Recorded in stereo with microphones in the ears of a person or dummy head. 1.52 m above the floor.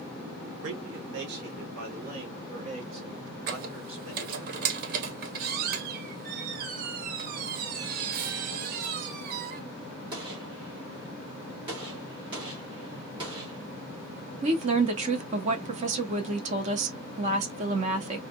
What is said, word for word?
greatly emaciated by the laying of her eggs and by her spinach. We've learned the truth of what Professor Woodley told us last Philomathic.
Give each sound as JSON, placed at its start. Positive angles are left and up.
{"t": 0.6, "sound": "a man speaking", "side_deg": -70, "distance_m": 1.1}
{"t": 3.5, "sound": "a squeak", "side_deg": -50, "distance_m": 0.9}
{"t": 10.1, "sound": "a gunshot", "side_deg": -30, "distance_m": 2.5}
{"t": 14.4, "sound": "a woman speaking", "side_deg": -40, "distance_m": 0.8}